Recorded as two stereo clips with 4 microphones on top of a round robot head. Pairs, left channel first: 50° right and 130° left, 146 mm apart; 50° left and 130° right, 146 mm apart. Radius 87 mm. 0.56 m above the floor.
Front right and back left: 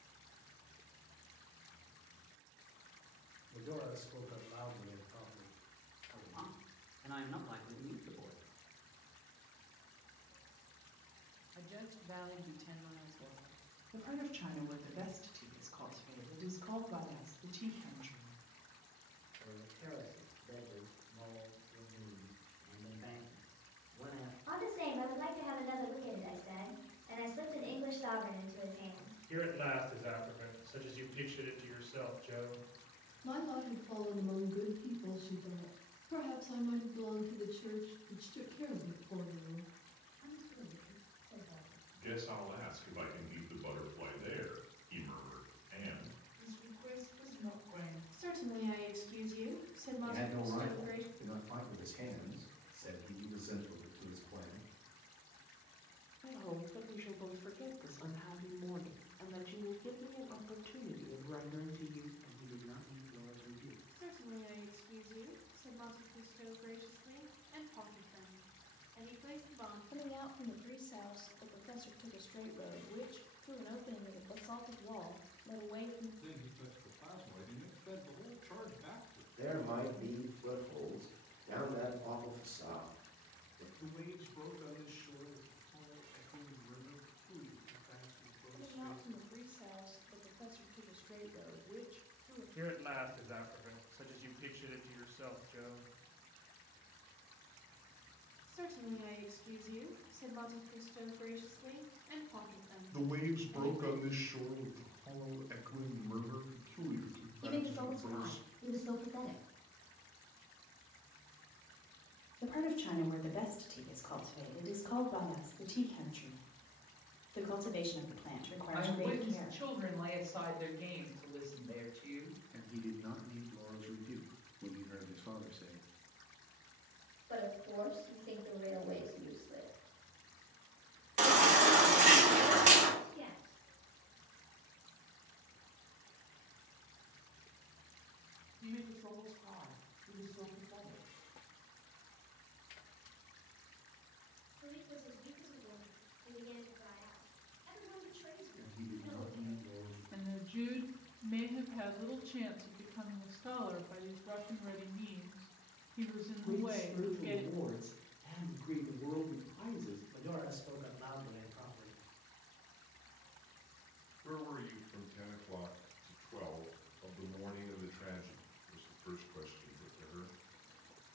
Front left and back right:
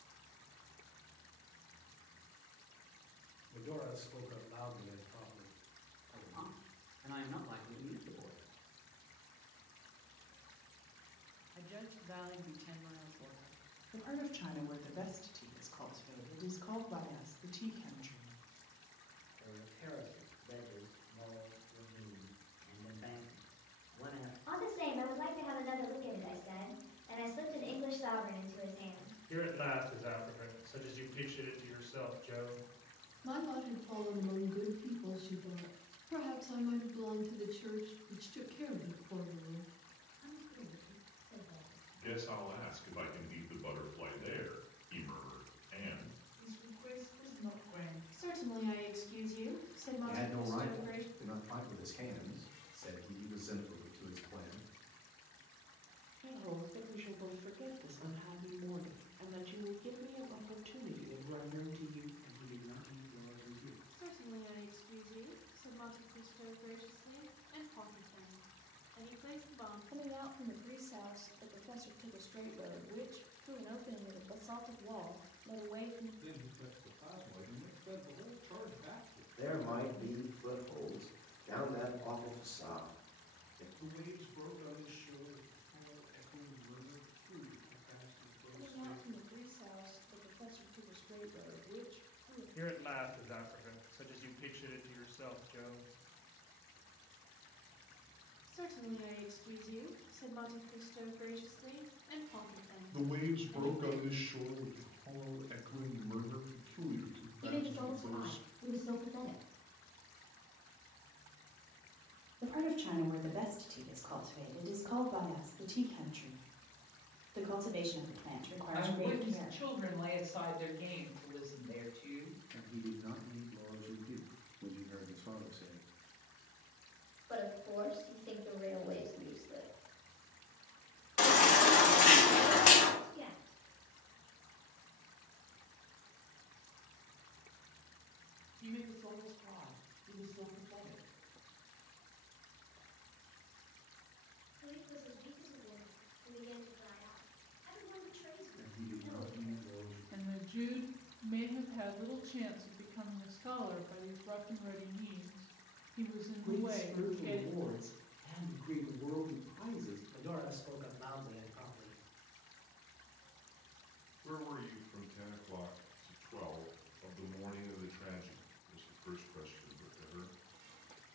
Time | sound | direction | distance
3.5 | a man speaking | 90° left | 1.9 m
6.1 | a man speaking | 165° right | 1.1 m
11.6 | a woman speaking | 170° left | 0.7 m
13.9 | a woman speaking | 110° left | 1.0 m
19.4 | a man speaking | 65° left | 1.5 m
24.5 | a woman speaking | 110° left | 1.7 m
29.3 | a man speaking | 110° left | 1.8 m
33.2 | a woman speaking | 45° right | 1.4 m
40.2 | a woman speaking | 70° left | 2.5 m
41.9 | a man speaking | 100° left | 2 m
46.4 | a woman speaking | 80° left | 2 m
48.1 | a woman speaking | 115° left | 1.7 m
50.0 | a man speaking | 140° left | 1.9 m
56.2 | a woman speaking | 115° right | 0.8 m
62.2 | a man speaking | 55° left | 1.7 m
63.9 | a woman speaking | 70° left | 1.2 m
69.9 | a woman speaking | 80° right | 0.7 m
76.2 | a man speaking | 140° right | 1.4 m
79.4 | a man speaking | 115° left | 2.5 m
83.8 | a man speaking | 15° left | 1.7 m
88.5 | a woman speaking | 155° right | 1.0 m
92.5 | a man speaking | 95° left | 0.7 m
98.5 | a woman speaking | 80° left | 1.3 m
102.9 | a man speaking | 165° right | 0.9 m
107.4 | a woman speaking | 35° left | 1.5 m
112.4 | a woman speaking | 90° right | 1.1 m
118.7 | a woman speaking | 65° left | 2 m
122.5 | a man speaking | 155° right | 0.6 m
127.3 | a woman speaking | 135° left | 2.5 m
131.2 | a baby crying | 90° left | 0.7 m
133.0 | a woman speaking | 165° left | 1.6 m
138.6 | a woman speaking | 175° right | 1.1 m
144.6 | a woman speaking | 75° left | 2.5 m
148.6 | a man speaking | 150° left | 2 m
150.1 | a woman speaking | 165° right | 0.6 m
156.4 | a woman speaking | 10° right | 1.2 m
160.1 | a man speaking | 155° left | 1.6 m
164.2 | a man speaking | 5° left | 1.8 m